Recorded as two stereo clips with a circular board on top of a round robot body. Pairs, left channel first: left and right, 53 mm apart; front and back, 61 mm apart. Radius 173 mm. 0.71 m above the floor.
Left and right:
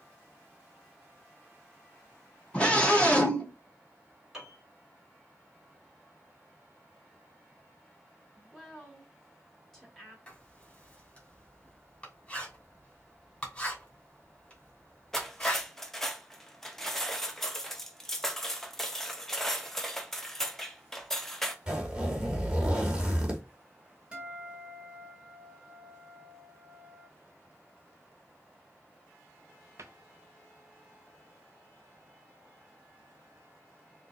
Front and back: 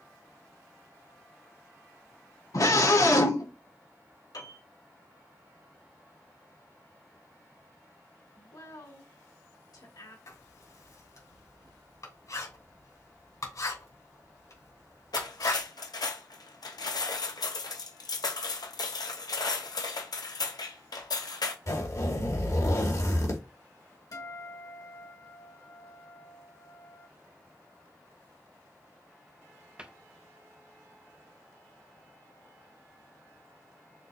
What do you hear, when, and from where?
2.5 s a scream: 20° left, 3 m
4.3 s a piano: 5° right, 3.5 m
8.3 s a woman speaking: 5° left, 3 m
10.3 s writing: 20° left, 3 m
15.1 s cutlery clinking: 5° left, 0.9 m
21.7 s a zipper: 15° right, 2.5 m
24.1 s a guitar: 20° right, 1.5 m
29.8 s a cupboard door: 105° right, 0.7 m